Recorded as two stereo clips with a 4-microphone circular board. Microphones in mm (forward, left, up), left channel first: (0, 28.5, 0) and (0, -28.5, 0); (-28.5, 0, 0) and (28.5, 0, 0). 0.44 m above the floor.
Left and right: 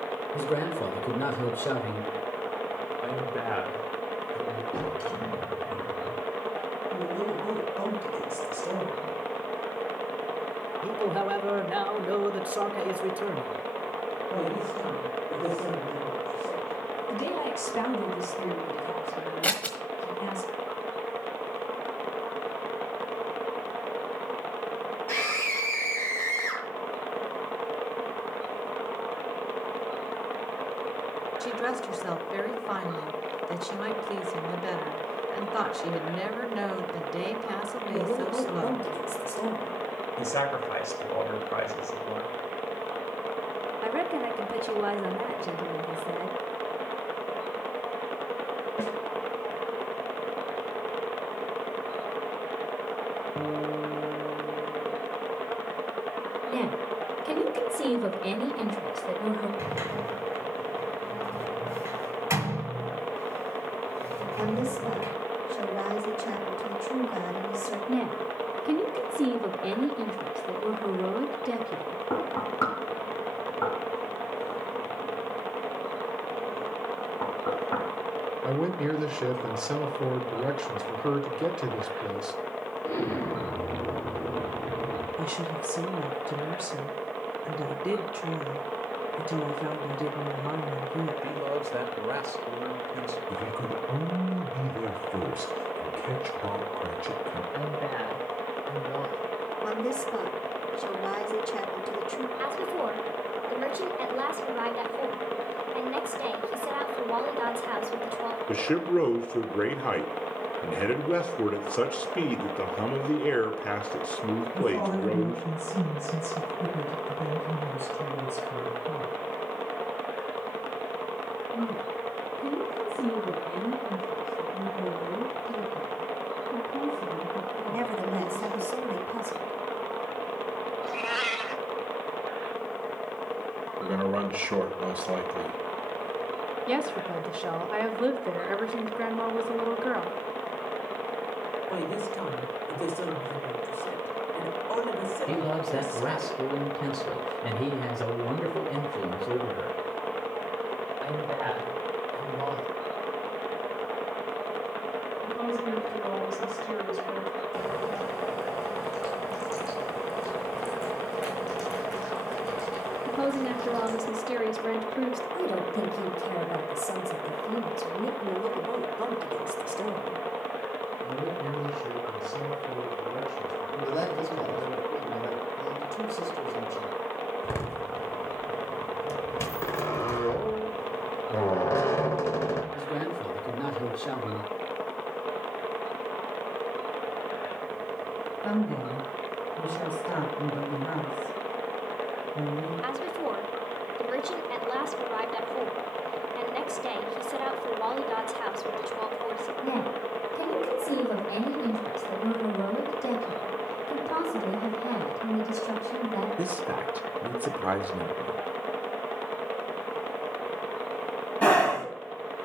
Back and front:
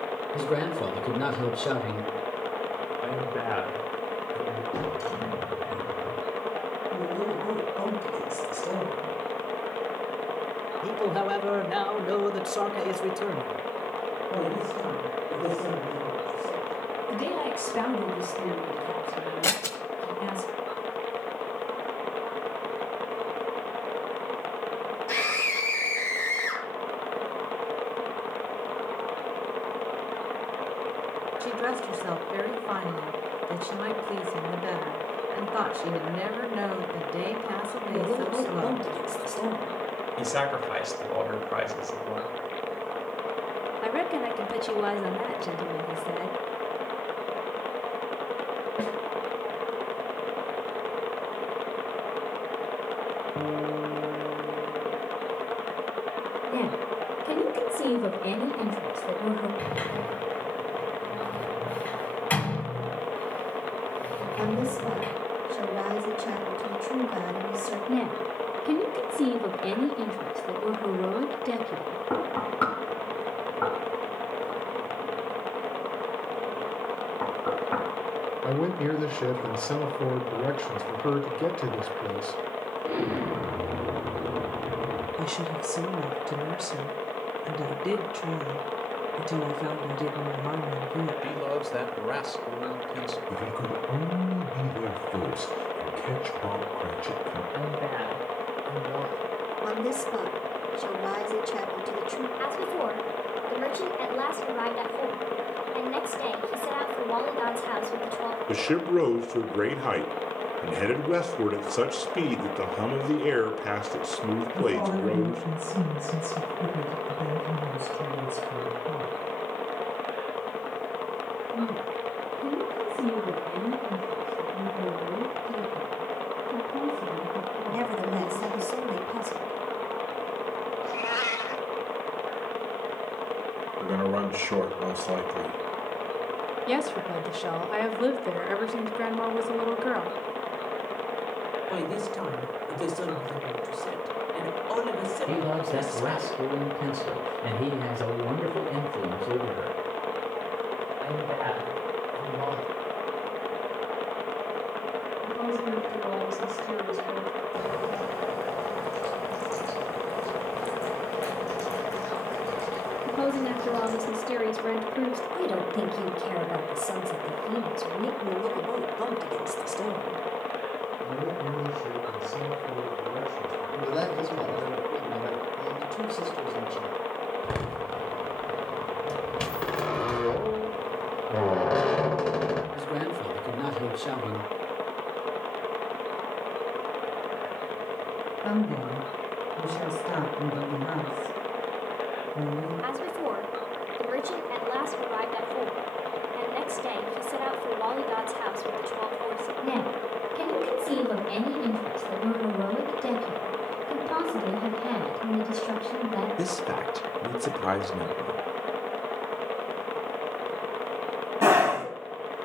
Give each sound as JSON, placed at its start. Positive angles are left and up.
{"t": 0.3, "sound": "a man speaking", "azimuth_deg": 115, "distance_m": 1.5}
{"t": 3.0, "sound": "a man speaking", "azimuth_deg": 145, "distance_m": 1.3}
{"t": 4.7, "sound": "a drawer", "azimuth_deg": 160, "distance_m": 5.0}
{"t": 6.9, "sound": "a woman speaking", "azimuth_deg": -160, "distance_m": 2.5}
{"t": 10.8, "sound": "a man speaking", "azimuth_deg": -70, "distance_m": 0.8}
{"t": 14.3, "sound": "a woman speaking", "azimuth_deg": 165, "distance_m": 6.0}
{"t": 17.1, "sound": "a woman speaking", "azimuth_deg": 125, "distance_m": 3.0}
{"t": 19.4, "sound": "scissors", "azimuth_deg": 150, "distance_m": 1.4}
{"t": 25.1, "sound": "a scream", "azimuth_deg": 150, "distance_m": 4.5}
{"t": 31.4, "sound": "a woman speaking", "azimuth_deg": -10, "distance_m": 1.0}
{"t": 37.9, "sound": "a woman speaking", "azimuth_deg": 115, "distance_m": 1.4}
{"t": 40.2, "sound": "a man speaking", "azimuth_deg": 90, "distance_m": 2.0}
{"t": 43.8, "sound": "a woman speaking", "azimuth_deg": -100, "distance_m": 0.8}
{"t": 48.8, "sound": "a snare drum", "azimuth_deg": 125, "distance_m": 0.8}
{"t": 53.4, "sound": "a guitar", "azimuth_deg": 0, "distance_m": 0.8}
{"t": 56.5, "sound": "a woman speaking", "azimuth_deg": 180, "distance_m": 1.5}
{"t": 59.6, "sound": "a sliding door", "azimuth_deg": -125, "distance_m": 1.5}
{"t": 64.4, "sound": "a woman speaking", "azimuth_deg": -40, "distance_m": 1.9}
{"t": 67.9, "sound": "a woman speaking", "azimuth_deg": -135, "distance_m": 0.7}
{"t": 72.1, "sound": "knocking", "azimuth_deg": 120, "distance_m": 3.0}
{"t": 78.4, "sound": "a man speaking", "azimuth_deg": -150, "distance_m": 1.0}
{"t": 82.8, "sound": "an explosion", "azimuth_deg": 50, "distance_m": 4.0}
{"t": 85.2, "sound": "a woman speaking", "azimuth_deg": -60, "distance_m": 0.9}
{"t": 91.2, "sound": "a man speaking", "azimuth_deg": -85, "distance_m": 1.1}
{"t": 93.3, "sound": "a man speaking", "azimuth_deg": -140, "distance_m": 0.9}
{"t": 97.5, "sound": "a man speaking", "azimuth_deg": 20, "distance_m": 2.5}
{"t": 99.6, "sound": "a woman speaking", "azimuth_deg": 130, "distance_m": 0.9}
{"t": 102.4, "sound": "a woman speaking", "azimuth_deg": -140, "distance_m": 1.2}
{"t": 108.5, "sound": "a man speaking", "azimuth_deg": 75, "distance_m": 0.9}
{"t": 114.5, "sound": "a woman speaking", "azimuth_deg": 135, "distance_m": 6.0}
{"t": 121.5, "sound": "a woman speaking", "azimuth_deg": 180, "distance_m": 5.5}
{"t": 127.7, "sound": "a woman speaking", "azimuth_deg": -40, "distance_m": 2.5}
{"t": 130.8, "sound": "a cat meowing", "azimuth_deg": 180, "distance_m": 0.7}
{"t": 133.8, "sound": "a man speaking", "azimuth_deg": -30, "distance_m": 1.4}
{"t": 136.7, "sound": "a woman speaking", "azimuth_deg": -100, "distance_m": 0.7}
{"t": 141.7, "sound": "a woman speaking", "azimuth_deg": 95, "distance_m": 1.8}
{"t": 145.3, "sound": "a man speaking", "azimuth_deg": 15, "distance_m": 1.4}
{"t": 151.0, "sound": "a man speaking", "azimuth_deg": -10, "distance_m": 3.0}
{"t": 155.2, "sound": "a woman speaking", "azimuth_deg": 170, "distance_m": 5.0}
{"t": 157.5, "sound": "boiling", "azimuth_deg": 180, "distance_m": 5.5}
{"t": 163.1, "sound": "a woman speaking", "azimuth_deg": -155, "distance_m": 0.8}
{"t": 165.3, "sound": "a woman speaking", "azimuth_deg": 105, "distance_m": 1.7}
{"t": 168.2, "sound": "a woman speaking", "azimuth_deg": -65, "distance_m": 1.1}
{"t": 171.0, "sound": "a man speaking", "azimuth_deg": -175, "distance_m": 5.0}
{"t": 173.8, "sound": "a man speaking", "azimuth_deg": 105, "distance_m": 2.5}
{"t": 177.4, "sound": "a door slam", "azimuth_deg": 110, "distance_m": 1.2}
{"t": 182.7, "sound": "a man speaking", "azimuth_deg": 95, "distance_m": 1.4}
{"t": 188.4, "sound": "a woman speaking", "azimuth_deg": 145, "distance_m": 2.5}
{"t": 192.8, "sound": "a woman speaking", "azimuth_deg": -20, "distance_m": 1.0}
{"t": 199.6, "sound": "a woman speaking", "azimuth_deg": 105, "distance_m": 3.0}
{"t": 206.4, "sound": "a man speaking", "azimuth_deg": -90, "distance_m": 0.8}
{"t": 211.4, "sound": "a scream", "azimuth_deg": 25, "distance_m": 3.0}